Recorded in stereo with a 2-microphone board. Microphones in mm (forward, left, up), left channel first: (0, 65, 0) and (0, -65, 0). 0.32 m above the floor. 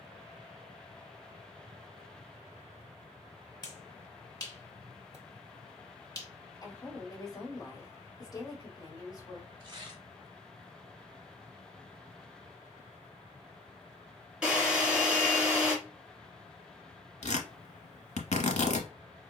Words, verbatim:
At home in his own life, his daily companions were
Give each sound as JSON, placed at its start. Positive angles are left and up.
{"t": 3.6, "sound": "a finger snap", "side_deg": 30, "distance_m": 1.2}
{"t": 6.6, "sound": "a woman speaking", "side_deg": 30, "distance_m": 1.4}
{"t": 9.6, "sound": "tearing paper", "side_deg": -35, "distance_m": 0.9}
{"t": 14.4, "sound": "a drill", "side_deg": -5, "distance_m": 2.0}
{"t": 17.2, "sound": "tearing paper", "side_deg": 60, "distance_m": 0.9}